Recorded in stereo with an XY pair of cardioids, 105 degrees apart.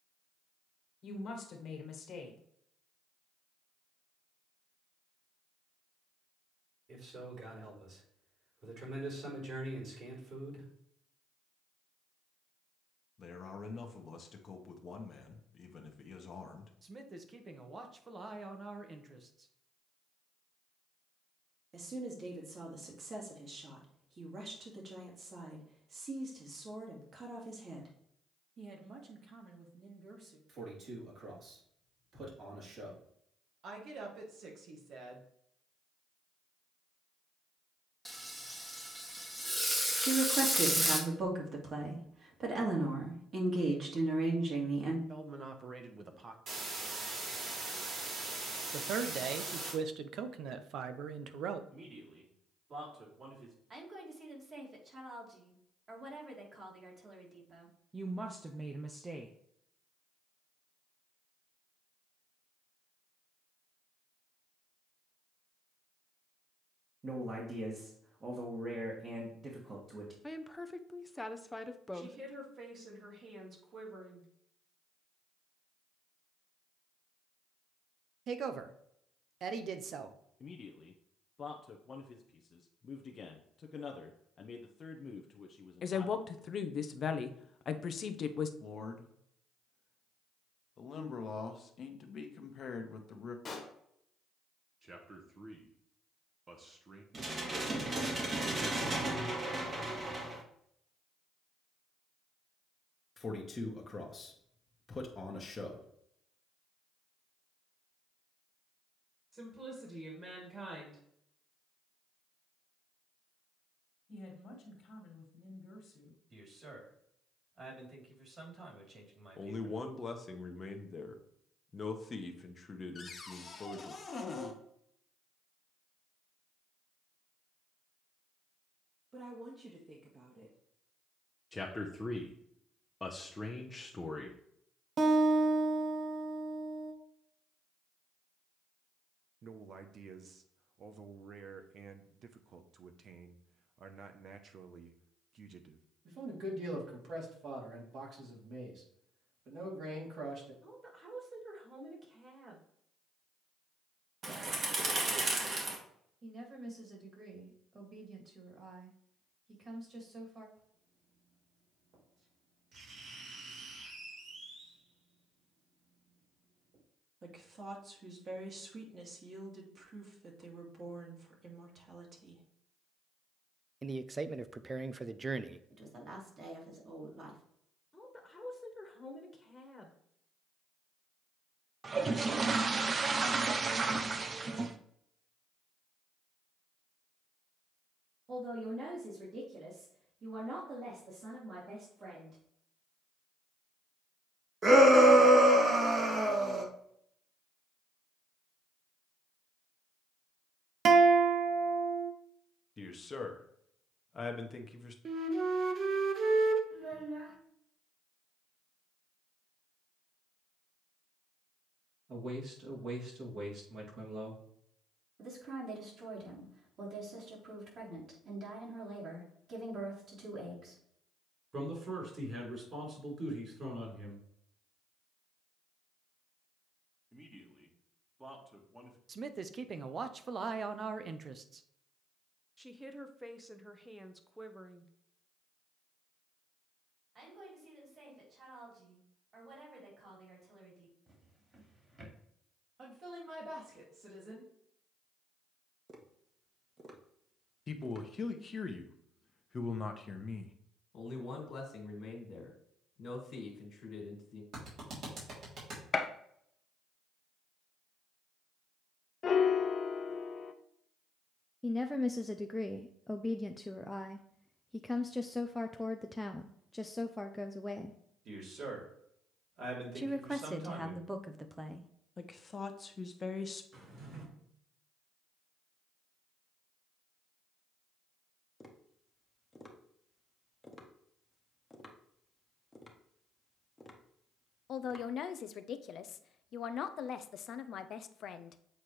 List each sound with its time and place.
1.0 s a woman speaking: 60° left, 1.9 m
6.9 s a man speaking: 55° right, 4 m
13.2 s a man speaking: 45° left, 1.2 m
16.8 s a man speaking: 30° right, 1.3 m
21.7 s a woman speaking: 40° right, 2.5 m
28.6 s a woman speaking: 50° right, 2.5 m
30.5 s a man speaking: 55° right, 3.5 m
33.6 s a woman speaking: 70° right, 1.8 m
38.0 s frying: 10° right, 1.4 m
40.0 s a woman speaking: 45° right, 2.5 m
45.1 s a man speaking: 35° right, 1.2 m
46.5 s a hiss: 65° right, 3 m
48.7 s a man speaking: 70° right, 0.7 m
51.7 s a man speaking: 50° right, 3.5 m
53.7 s a woman speaking: 35° right, 2.5 m
57.9 s a woman speaking: 20° right, 0.7 m
67.0 s a man speaking: 35° right, 2.0 m
70.2 s a woman speaking: 10° left, 0.8 m
71.9 s a woman speaking: 55° right, 3 m
78.3 s a woman speaking: 60° right, 0.8 m
80.4 s a man speaking: 40° left, 0.8 m
85.8 s a woman speaking: 50° left, 0.7 m
88.6 s a man speaking: 50° left, 1.2 m
93.5 s a pop: 40° left, 1.6 m
94.8 s a man speaking: 35° right, 1.2 m
97.1 s dishes clattering: 35° right, 1.7 m
103.2 s a man speaking: 25° left, 1.2 m
109.3 s a woman speaking: 25° right, 2 m
114.1 s a woman speaking: 60° left, 1.9 m
116.3 s a man speaking: 40° right, 3.5 m
119.4 s a man speaking: 35° left, 1.1 m
123.0 s a cupboard door: 40° left, 1.2 m
129.1 s a woman speaking: 35° right, 1.7 m
131.5 s a man speaking: 20° left, 0.9 m
135.0 s a guitar: 50° right, 1.2 m
139.4 s a man speaking: 55° right, 0.9 m
146.1 s a man speaking: 60° right, 3 m
150.6 s a woman speaking: 35° right, 2.5 m
154.2 s a bird: 45° right, 1.8 m
156.2 s a woman speaking: 35° right, 3 m
160.6 s writing: 65° right, 4 m
167.2 s a woman speaking: 40° right, 2.5 m
173.8 s a man speaking: 25° right, 0.5 m
175.7 s a woman speaking: 45° right, 3 m
177.9 s a woman speaking: 15° left, 1.6 m
181.8 s a toilet flushing: 30° right, 0.6 m
188.3 s a man speaking: 50° right, 3 m
194.6 s a shout: 40° right, 1.9 m
200.8 s a guitar: 60° right, 0.8 m
202.8 s a man speaking: 35° left, 1.2 m
205.1 s a flute: 40° right, 0.8 m
206.7 s a child speaking: 45° right, 3 m
212.1 s a man speaking: 55° right, 3 m
215.2 s a woman speaking: 55° right, 4 m
221.5 s a man speaking: 40° right, 3.5 m
227.1 s a man speaking: 10° right, 1.5 m
229.1 s a man speaking: 40° right, 0.7 m
232.6 s a woman speaking: 5° right, 0.9 m
237.2 s a woman speaking: 45° right, 3.5 m
241.1 s a drawer: 25° right, 2.5 m
242.8 s a woman speaking: 50° right, 2.5 m
245.9 s tapping: 35° right, 1.5 m
247.7 s a man speaking: 35° left, 1.1 m
250.9 s a man speaking: 70° left, 2 m
254.5 s a clap: 60° right, 3 m
255.9 s a gunshot: 35° left, 0.8 m
259.2 s a piano: 45° left, 0.6 m
261.6 s a woman speaking: 10° left, 0.5 m
268.2 s a man speaking: 65° right, 3.5 m
269.9 s a woman speaking: 10° right, 0.8 m
272.2 s a woman speaking: 35° left, 1.0 m
273.7 s a drawer: 45° right, 3.5 m
278.6 s tapping: 15° left, 1.3 m
284.7 s a man speaking: 65° left, 0.6 m